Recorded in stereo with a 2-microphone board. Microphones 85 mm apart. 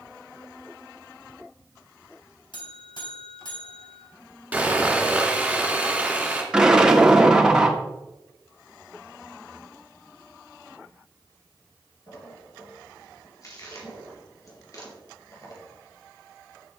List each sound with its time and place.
2.5 s a buzzer: 60° left (ahead or behind), 3 m
4.5 s sawing: 15° right (ahead or behind), 2.5 m
6.5 s an explosion: 10° right (ahead or behind), 1.4 m
12.1 s a splash: 40° left (ahead or behind), 3.5 m